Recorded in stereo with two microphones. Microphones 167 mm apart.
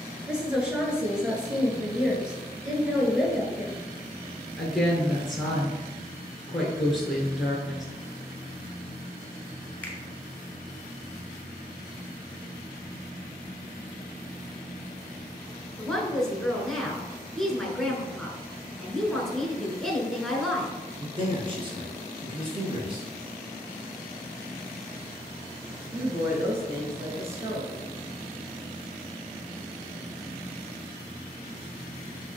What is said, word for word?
Missus O'Shaughnessy has not seen him for years. Didn't know he lived up here. Again, that sign. Quite ghostly in the darkness. One was the Earl now. He's my grandpapa, and he wants me to do anything I like. There, she said, with his fingers. You bore those things like a stone.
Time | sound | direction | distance
0.3 | a woman speaking | 5° right (ahead or behind) | 1.8 m
4.6 | a woman speaking | centre (ahead or behind) | 1.5 m
9.8 | a finger snap | 10° left (ahead or behind) | 1.1 m
15.8 | a woman speaking | centre (ahead or behind) | 1.1 m
21.0 | a man speaking | 30° right (ahead or behind) | 1.6 m
25.9 | a woman speaking | 15° right (ahead or behind) | 1.4 m